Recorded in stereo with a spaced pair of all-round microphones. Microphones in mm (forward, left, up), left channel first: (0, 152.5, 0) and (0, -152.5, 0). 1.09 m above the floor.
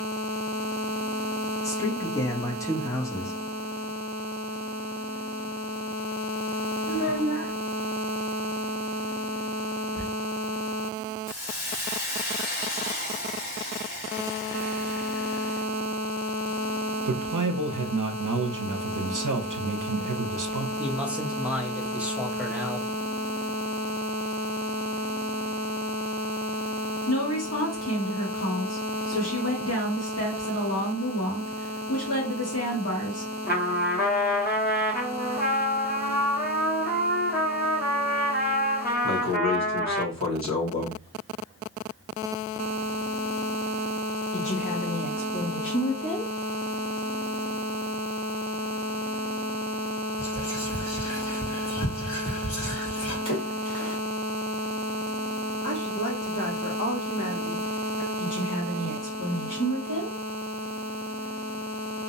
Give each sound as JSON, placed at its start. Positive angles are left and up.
{"t": 1.6, "sound": "a man speaking", "side_deg": 10, "distance_m": 0.7}
{"t": 6.9, "sound": "a child speaking", "side_deg": 35, "distance_m": 0.9}
{"t": 9.9, "sound": "a squeak", "side_deg": 5, "distance_m": 0.6}
{"t": 11.3, "sound": "a hiss", "side_deg": 45, "distance_m": 1.9}
{"t": 17.1, "sound": "a man speaking", "side_deg": -85, "distance_m": 0.5}
{"t": 20.8, "sound": "a man speaking", "side_deg": -5, "distance_m": 0.6}
{"t": 27.1, "sound": "a woman speaking", "side_deg": 55, "distance_m": 1.4}
{"t": 33.5, "sound": "a trumpet", "side_deg": 30, "distance_m": 0.9}
{"t": 39.0, "sound": "a man speaking", "side_deg": 60, "distance_m": 0.9}
{"t": 44.3, "sound": "a woman speaking", "side_deg": 65, "distance_m": 1.2}
{"t": 50.2, "sound": "whispering", "side_deg": 50, "distance_m": 1.3}
{"t": 53.2, "sound": "a splash", "side_deg": 75, "distance_m": 1.4}
{"t": 55.6, "sound": "a woman speaking", "side_deg": 70, "distance_m": 1.3}
{"t": 58.2, "sound": "a woman speaking", "side_deg": 80, "distance_m": 1.2}